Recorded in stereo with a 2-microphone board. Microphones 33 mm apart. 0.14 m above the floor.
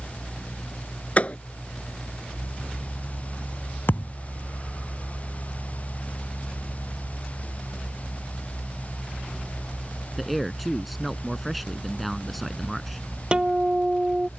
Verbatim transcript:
The air, too, smelt more freshly than down beside the marsh.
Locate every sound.
1.2 s a thud: 50° left (ahead or behind)
3.9 s a thud: 75° left (ahead or behind)
10.2 s a man speaking: centre (ahead or behind)
13.3 s a guitar: 25° right (ahead or behind)